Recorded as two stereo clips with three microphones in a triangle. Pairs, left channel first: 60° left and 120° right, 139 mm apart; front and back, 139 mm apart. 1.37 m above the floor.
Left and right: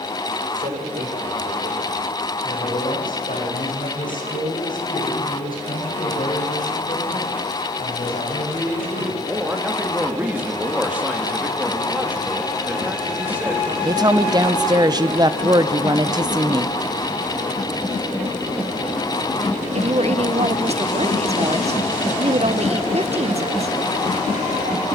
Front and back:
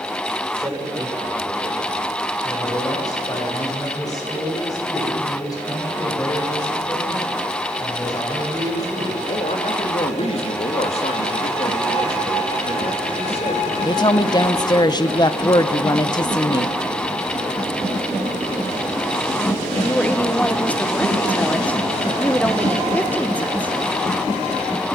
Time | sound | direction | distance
0.6 | a man speaking | 120° right | 6.5 m
2.4 | a man speaking | 65° left | 6.5 m
9.3 | a man speaking | 40° right | 2.5 m
13.8 | a woman speaking | 55° right | 0.7 m
19.8 | a woman speaking | 80° right | 0.7 m